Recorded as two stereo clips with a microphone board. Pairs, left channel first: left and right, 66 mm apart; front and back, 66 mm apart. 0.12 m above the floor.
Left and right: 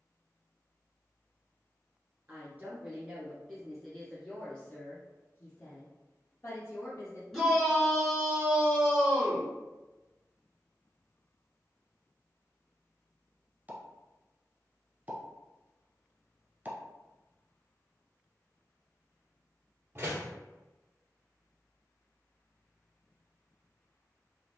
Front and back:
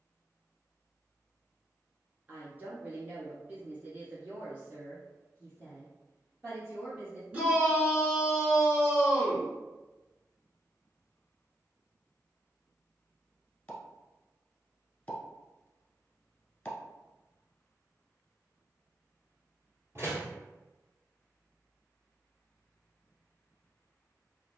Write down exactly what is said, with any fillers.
I don't really know what business it is of yours, sir, he said, but it's your business. Goal!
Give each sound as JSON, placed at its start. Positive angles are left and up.
{"t": 2.3, "sound": "a woman speaking", "azimuth_deg": -135, "distance_m": 1.6}
{"t": 7.3, "sound": "a shout", "azimuth_deg": 165, "distance_m": 1.8}
{"t": 13.7, "sound": "a pop", "azimuth_deg": -55, "distance_m": 0.9}
{"t": 19.9, "sound": "a door slam", "azimuth_deg": -140, "distance_m": 1.5}